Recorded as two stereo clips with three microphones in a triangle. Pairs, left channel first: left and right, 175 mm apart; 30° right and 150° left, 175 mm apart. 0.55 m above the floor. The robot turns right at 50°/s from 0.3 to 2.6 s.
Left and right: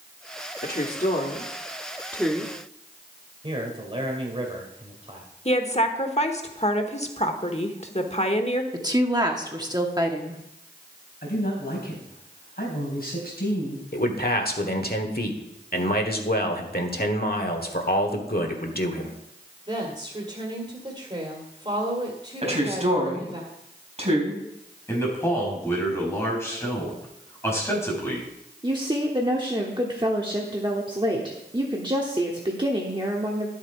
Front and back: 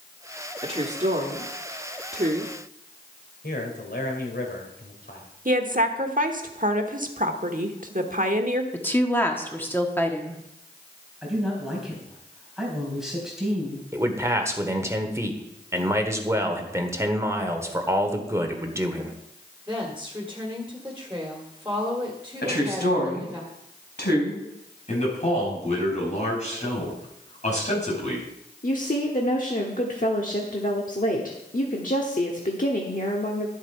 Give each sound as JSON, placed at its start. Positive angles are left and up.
{"t": 0.6, "sound": "a woman speaking", "azimuth_deg": 105, "distance_m": 1.2}
{"t": 3.4, "sound": "a man speaking", "azimuth_deg": -35, "distance_m": 3.0}
{"t": 5.5, "sound": "a woman speaking", "azimuth_deg": 130, "distance_m": 1.1}
{"t": 8.7, "sound": "a woman speaking", "azimuth_deg": -90, "distance_m": 1.2}
{"t": 11.2, "sound": "a man speaking", "azimuth_deg": 65, "distance_m": 3.5}
{"t": 13.9, "sound": "a man speaking", "azimuth_deg": 80, "distance_m": 1.4}
{"t": 19.7, "sound": "a woman speaking", "azimuth_deg": -135, "distance_m": 1.8}
{"t": 22.4, "sound": "a woman speaking", "azimuth_deg": -40, "distance_m": 3.5}
{"t": 24.9, "sound": "a man speaking", "azimuth_deg": 15, "distance_m": 4.5}
{"t": 28.6, "sound": "a woman speaking", "azimuth_deg": -35, "distance_m": 1.1}